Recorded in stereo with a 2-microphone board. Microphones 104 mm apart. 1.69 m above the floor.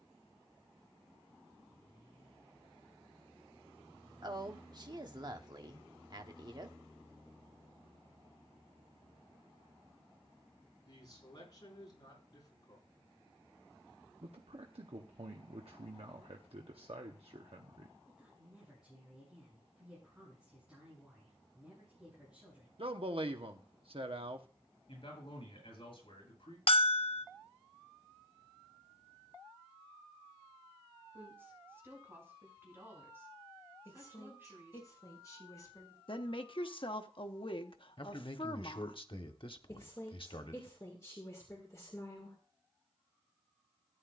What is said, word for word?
Oh, she is lovely, added Edith. The selection is not difficult. But the practical point which we now have to decide, Sir Henry. He thought never to marry again. He had promised his dying wife never to give her children. Don't believe him, said Alf. In Babylonia, as elsewhere, the pre... Boots still cost fifty dollars. It's late, it's late, she whispered. Then make yourself a wig After of making a short stay at this point, it's late, they started... It's late, she whispered with a smile.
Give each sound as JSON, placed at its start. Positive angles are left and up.
{"t": 4.2, "sound": "a woman speaking", "side_deg": -45, "distance_m": 1.1}
{"t": 10.8, "sound": "a man speaking", "side_deg": 40, "distance_m": 5.5}
{"t": 14.2, "sound": "a man speaking", "side_deg": -70, "distance_m": 0.9}
{"t": 18.1, "sound": "a woman speaking", "side_deg": -5, "distance_m": 7.5}
{"t": 22.8, "sound": "a man speaking", "side_deg": -60, "distance_m": 1.1}
{"t": 24.9, "sound": "a man speaking", "side_deg": 55, "distance_m": 8.5}
{"t": 26.7, "sound": "a bell", "side_deg": 65, "distance_m": 0.7}
{"t": 31.1, "sound": "a woman speaking", "side_deg": -20, "distance_m": 6.5}
{"t": 33.9, "sound": "a woman speaking", "side_deg": 35, "distance_m": 5.5}
{"t": 36.1, "sound": "a woman speaking", "side_deg": 55, "distance_m": 1.0}
{"t": 38.0, "sound": "a man speaking", "side_deg": 55, "distance_m": 1.2}
{"t": 39.7, "sound": "a woman speaking", "side_deg": 30, "distance_m": 2.0}